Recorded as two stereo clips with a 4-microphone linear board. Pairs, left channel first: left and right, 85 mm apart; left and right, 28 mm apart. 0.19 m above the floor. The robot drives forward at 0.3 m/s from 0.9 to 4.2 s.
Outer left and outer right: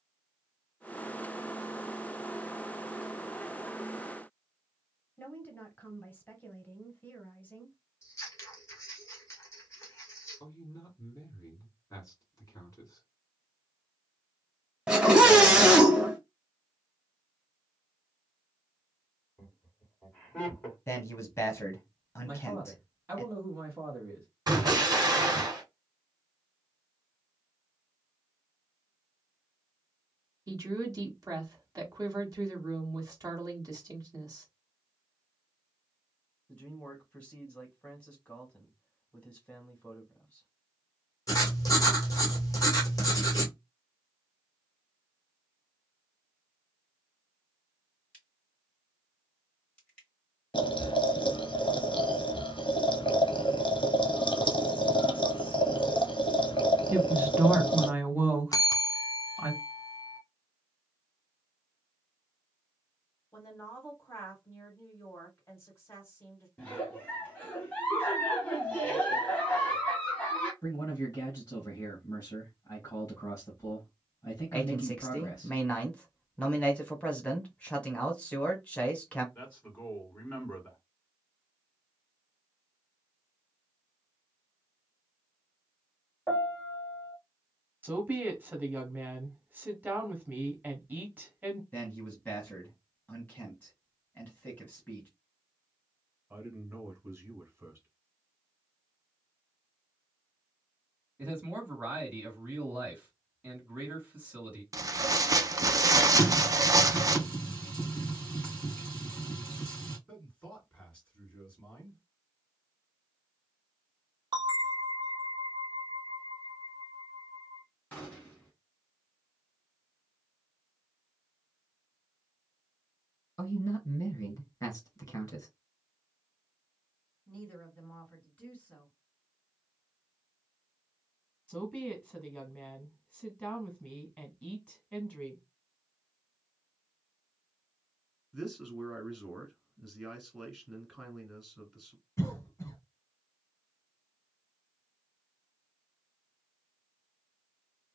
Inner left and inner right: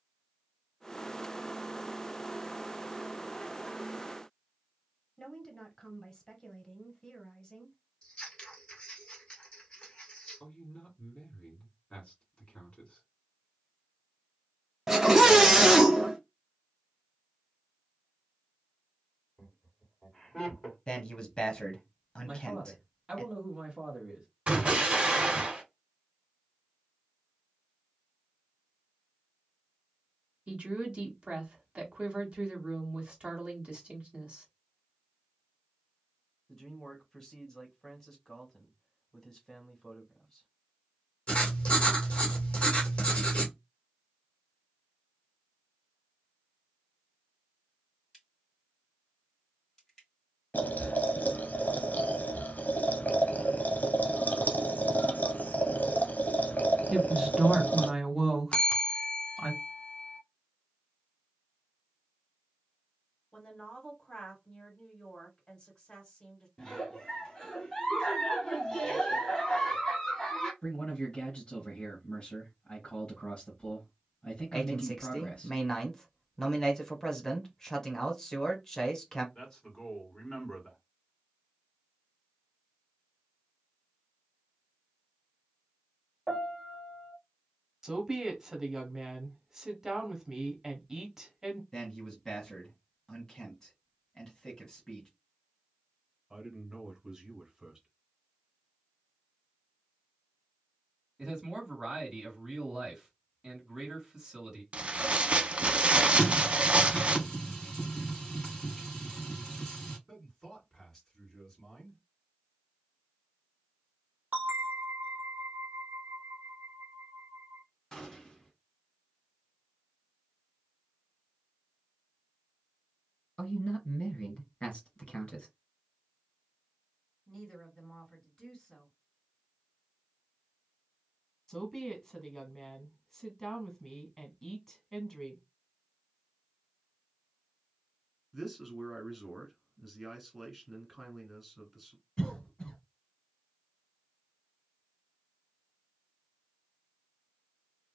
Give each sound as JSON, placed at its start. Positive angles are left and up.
{"t": 5.2, "sound": "a woman speaking", "side_deg": 20, "distance_m": 1.0}
{"t": 8.0, "sound": "scissors", "side_deg": 35, "distance_m": 1.5}
{"t": 10.4, "sound": "a man speaking", "side_deg": 40, "distance_m": 2.0}
{"t": 14.9, "sound": "a scream", "side_deg": -10, "distance_m": 1.0}
{"t": 19.4, "sound": "laughter", "side_deg": 15, "distance_m": 2.5}
{"t": 20.9, "sound": "a man speaking", "side_deg": 30, "distance_m": 1.0}
{"t": 22.2, "sound": "a man speaking", "side_deg": -30, "distance_m": 1.3}
{"t": 24.5, "sound": "an explosion", "side_deg": -50, "distance_m": 1.3}
{"t": 30.5, "sound": "a woman speaking", "side_deg": -40, "distance_m": 1.3}
{"t": 36.5, "sound": "a man speaking", "side_deg": 15, "distance_m": 1.6}
{"t": 41.3, "sound": "writing", "side_deg": 40, "distance_m": 1.8}
{"t": 48.1, "sound": "a crack", "side_deg": 15, "distance_m": 2.5}
{"t": 50.5, "sound": "boiling", "side_deg": 70, "distance_m": 0.6}
{"t": 56.9, "sound": "a woman speaking", "side_deg": -20, "distance_m": 1.1}
{"t": 58.5, "sound": "a bell", "side_deg": 40, "distance_m": 0.6}
{"t": 63.3, "sound": "a woman speaking", "side_deg": 30, "distance_m": 2.0}
{"t": 66.6, "sound": "a giggle", "side_deg": 20, "distance_m": 1.7}
{"t": 70.6, "sound": "a man speaking", "side_deg": 35, "distance_m": 1.7}
{"t": 74.5, "sound": "a man speaking", "side_deg": 15, "distance_m": 1.1}
{"t": 79.3, "sound": "a man speaking", "side_deg": 15, "distance_m": 2.5}
{"t": 86.3, "sound": "a piano", "side_deg": 25, "distance_m": 2.0}
{"t": 87.8, "sound": "a woman speaking", "side_deg": -20, "distance_m": 1.1}
{"t": 91.7, "sound": "a man speaking", "side_deg": 20, "distance_m": 1.6}
{"t": 96.3, "sound": "a man speaking", "side_deg": -30, "distance_m": 1.3}
{"t": 101.2, "sound": "a man speaking", "side_deg": -20, "distance_m": 1.8}
{"t": 104.7, "sound": "tearing paper", "side_deg": -40, "distance_m": 0.5}
{"t": 106.2, "sound": "a running tap", "side_deg": 25, "distance_m": 2.5}
{"t": 110.1, "sound": "a man speaking", "side_deg": 15, "distance_m": 2.5}
{"t": 114.3, "sound": "a bell", "side_deg": -60, "distance_m": 1.3}
{"t": 117.9, "sound": "a gunshot", "side_deg": 15, "distance_m": 1.5}
{"t": 123.4, "sound": "a man speaking", "side_deg": 40, "distance_m": 1.7}
{"t": 127.3, "sound": "a woman speaking", "side_deg": 15, "distance_m": 2.5}
{"t": 131.5, "sound": "a woman speaking", "side_deg": 10, "distance_m": 1.0}
{"t": 138.3, "sound": "a man speaking", "side_deg": -10, "distance_m": 1.1}
{"t": 142.2, "sound": "a cough", "side_deg": 30, "distance_m": 1.2}